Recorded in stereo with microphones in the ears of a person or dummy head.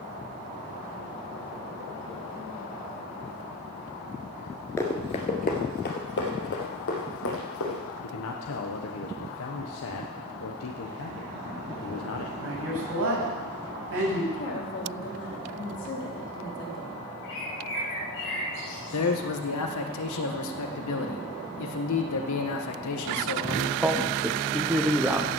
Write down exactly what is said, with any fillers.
Cannot tell whether he was profoundly sad or deeply happy. He was not as bright. Here's blood. And theirs was the affectation of respectability, if indeed there be an affectation so. Oh, it's eagerly round.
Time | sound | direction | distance
4.8 | running footsteps | 15° left (ahead or behind) | 1.6 m
8.0 | a man speaking | 70° left (ahead or behind) | 1.1 m
12.4 | a man speaking | 75° right (ahead or behind) | 7.5 m
14.3 | a woman speaking | 65° left (ahead or behind) | 3.5 m
17.2 | a bird | 70° left (ahead or behind) | 6.5 m
18.9 | a man speaking | 80° left | 1.4 m
23.8 | a man speaking | 5° right (ahead or behind) | 0.8 m